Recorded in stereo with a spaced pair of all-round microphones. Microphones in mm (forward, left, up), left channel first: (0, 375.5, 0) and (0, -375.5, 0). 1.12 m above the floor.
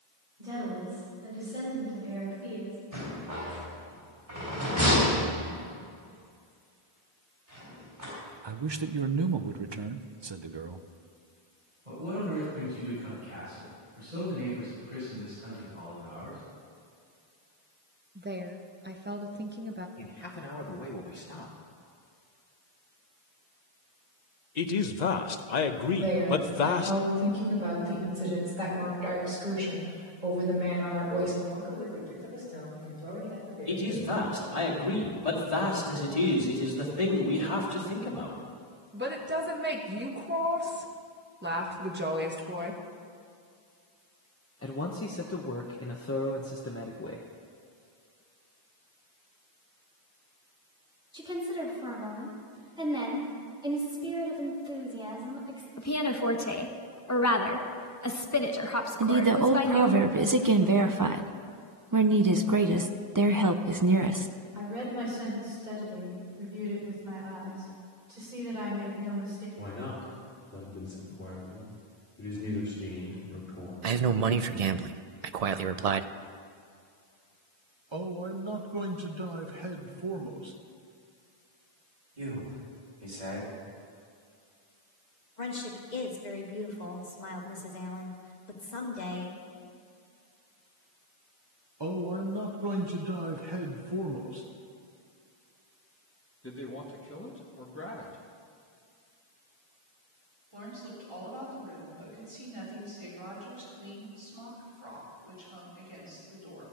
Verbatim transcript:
Delos, a descendant of Erechtheias. I wish that your Numa would return, said the girl. But what on earth brings you to Cunt Castle? For so the neighbors have christened this hunting hall of ours. There, I fell to thinking about... In half an hour the way will be stopped. It is vast, I agree, there, but vast... I fell to thinking about the incidents that marked our excursion over the man on our voice. It is vast, I agree, but vast as it is, it is the thing we have to think about. But it doesn't make you cross, laughed the jolliest boy. At once he set to work in a thorough and systematic way. She considered for a moment, and then, in a spirit of enthusiasm, a pianoforte, or rather, a spinach or hopscotch. Indeed, the old proverb is again verified. Where need is greatest, their help is nearest. I read my sentence steadily, reviewed it with my eyes, to see that I made no mistake. Why not? Let Vincent inquire. It is neither stained nor torn. I have no money for gambling, I quietly replied. Oh, I'm not going to dive head foremost. You, he said. Friendship is very beautiful, smiled Missus Allen, but someday... Oh, I'm not going to dive head foremost. Did they want to kill it or grab it? Lawrence looked all about the room, but could see nothing save Roger's clean smock frock, which hung against the door.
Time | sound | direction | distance
0.4 | a woman speaking | 80° right | 5 m
2.9 | a rattle | 80° right | 4.5 m
8.4 | a man speaking | 40° right (ahead or behind) | 0.6 m
11.8 | a man speaking | 75° right (ahead or behind) | 5.5 m
18.1 | a woman speaking | 15° right (ahead or behind) | 0.8 m
20.0 | a man speaking | 35° left (ahead or behind) | 1.1 m
24.6 | a man speaking | 65° left (ahead or behind) | 0.8 m
25.9 | a woman speaking | 80° right | 4.5 m
31.4 | a man speaking | 80° right | 4.5 m
33.7 | a man speaking | 55° left (ahead or behind) | 2 m
38.9 | a woman speaking | 15° right (ahead or behind) | 1.4 m
44.6 | a man speaking | 20° left (ahead or behind) | 0.7 m
51.1 | a woman speaking | 5° right (ahead or behind) | 2.5 m
55.8 | a woman speaking | 20° left (ahead or behind) | 0.9 m
59.0 | a woman speaking | 30° right (ahead or behind) | 0.6 m
64.5 | a woman speaking | 75° right (ahead or behind) | 4.5 m
69.6 | a man speaking | 20° left (ahead or behind) | 3.5 m
73.8 | a man speaking | 60° right (ahead or behind) | 0.6 m
77.9 | a man speaking | 40° right (ahead or behind) | 1.1 m
82.2 | a man speaking | 70° right (ahead or behind) | 3 m
85.4 | a woman speaking | 70° left (ahead or behind) | 1.8 m
91.8 | a man speaking | 35° right (ahead or behind) | 1.0 m
96.4 | a man speaking | 15° left (ahead or behind) | 1.4 m
100.5 | a woman speaking | 40° right (ahead or behind) | 4 m